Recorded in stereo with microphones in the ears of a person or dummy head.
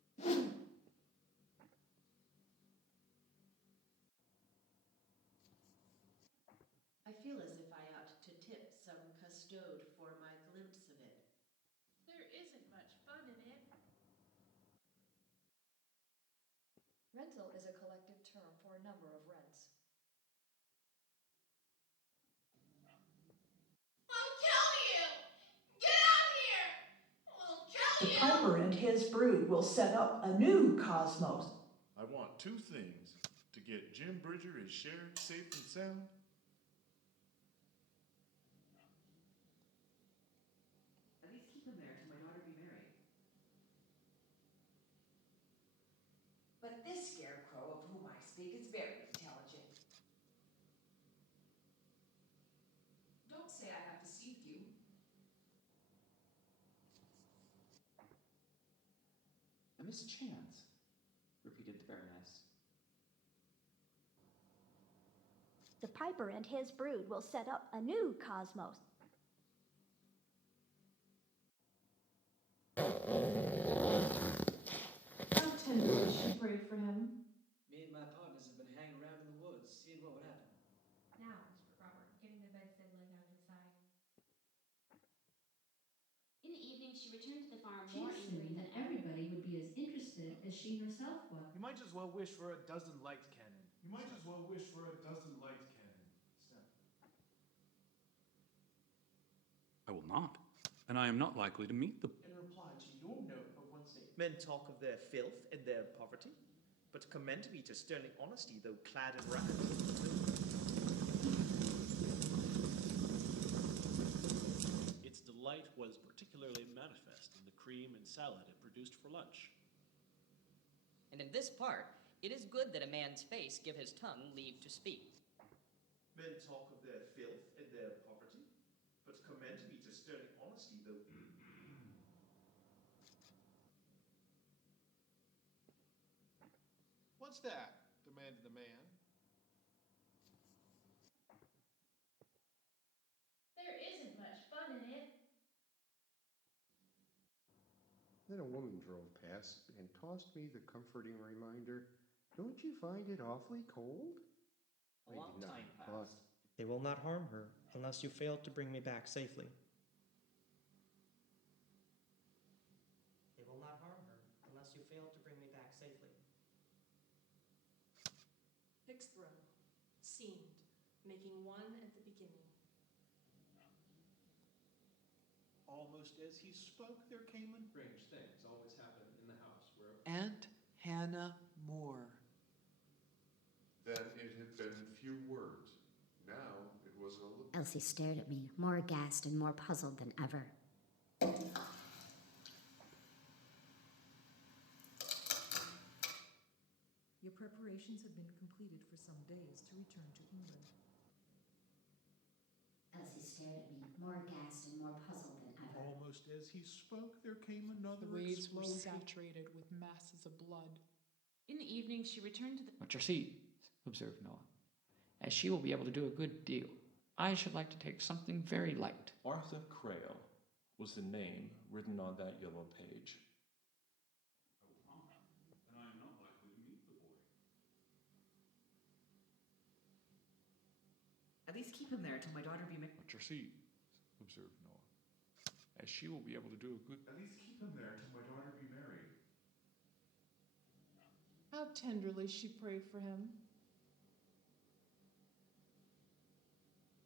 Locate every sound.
0.2 s a whoosh: 40° left (ahead or behind), 1.8 m
7.0 s a woman speaking: 70° right (ahead or behind), 8.5 m
12.1 s a woman speaking: 85° right, 3.5 m
17.1 s a woman speaking: 80° right, 2.5 m
24.1 s a shout: 90° left, 7 m
28.0 s a woman speaking: centre (ahead or behind), 5 m
32.0 s a man speaking: 70° right (ahead or behind), 1.7 m
35.2 s a buzzer: 75° right (ahead or behind), 4 m
41.2 s a man speaking: 65° left (ahead or behind), 3 m
46.6 s a woman speaking: 30° left (ahead or behind), 8.5 m
53.2 s a woman speaking: 80° left, 9.5 m
59.8 s a man speaking: 30° left (ahead or behind), 2 m
65.8 s a woman speaking: 5° right (ahead or behind), 0.8 m
72.8 s a zipper: 10° left (ahead or behind), 0.5 m
75.3 s a woman speaking: 20° left (ahead or behind), 4.5 m
77.7 s a man speaking: 75° right (ahead or behind), 9 m
81.2 s a woman speaking: 70° right (ahead or behind), 7 m
86.4 s a woman speaking: 35° left (ahead or behind), 3.5 m
87.9 s a woman speaking: 50° left (ahead or behind), 9.5 m
91.5 s a man speaking: centre (ahead or behind), 1.5 m
93.8 s a man speaking: 45° left (ahead or behind), 7 m
99.9 s a man speaking: 55° right (ahead or behind), 0.6 m
102.2 s a woman speaking: 20° left (ahead or behind), 7 m
104.2 s a man speaking: 65° right (ahead or behind), 1.2 m
109.2 s a crack: 80° right, 0.9 m
115.0 s a man speaking: 65° right (ahead or behind), 1.0 m
121.1 s a man speaking: 70° right (ahead or behind), 1.1 m
126.2 s a man speaking: 65° right (ahead or behind), 7.5 m
131.1 s throat clearing: 55° left (ahead or behind), 6 m
137.2 s a man speaking: centre (ahead or behind), 1.4 m
143.6 s a woman speaking: 45° left (ahead or behind), 5.5 m
148.3 s a man speaking: 20° left (ahead or behind), 1.0 m
155.1 s a man speaking: 5° left (ahead or behind), 2 m
156.6 s a man speaking: 35° left (ahead or behind), 0.8 m
163.4 s a man speaking: 70° right (ahead or behind), 4.5 m
168.9 s a woman speaking: 70° right (ahead or behind), 4 m
175.7 s a man speaking: 20° right (ahead or behind), 2.5 m
177.7 s a man speaking: 80° left, 2.5 m
180.1 s a woman speaking: 15° right (ahead or behind), 0.9 m
183.8 s a man speaking: 70° right (ahead or behind), 4.5 m
187.5 s a woman speaking: 65° left (ahead or behind), 0.6 m
191.2 s dripping: 70° left (ahead or behind), 2.5 m
197.2 s a woman speaking: 85° left, 1.1 m
202.9 s a woman speaking: 70° left (ahead or behind), 7.5 m
205.7 s a man speaking: 75° left (ahead or behind), 0.8 m
208.0 s a woman speaking: 65° right (ahead or behind), 1.1 m
211.5 s a woman speaking: 45° right (ahead or behind), 1.2 m
212.8 s a man speaking: 15° right (ahead or behind), 0.9 m
219.2 s a man speaking: 30° left (ahead or behind), 1.4 m
224.6 s a man speaking: 50° left (ahead or behind), 6.5 m
231.5 s a man speaking: 85° left, 1.7 m
233.0 s a man speaking: 15° right (ahead or behind), 0.9 m
237.1 s a man speaking: 65° left (ahead or behind), 4.5 m
241.5 s a woman speaking: 30° right (ahead or behind), 1.3 m